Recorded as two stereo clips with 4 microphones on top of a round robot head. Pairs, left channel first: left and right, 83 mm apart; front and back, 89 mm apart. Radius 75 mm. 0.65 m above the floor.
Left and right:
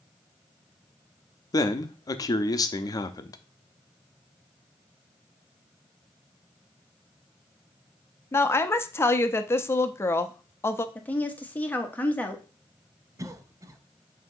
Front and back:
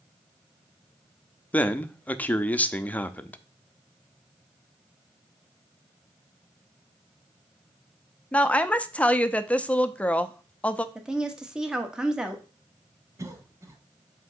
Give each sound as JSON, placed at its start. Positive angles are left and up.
{"t": 1.5, "sound": "a man speaking", "azimuth_deg": 70, "distance_m": 0.7}
{"t": 8.3, "sound": "a woman speaking", "azimuth_deg": 65, "distance_m": 0.6}
{"t": 10.9, "sound": "a woman speaking", "azimuth_deg": 115, "distance_m": 1.1}
{"t": 13.2, "sound": "a cough", "azimuth_deg": -130, "distance_m": 1.1}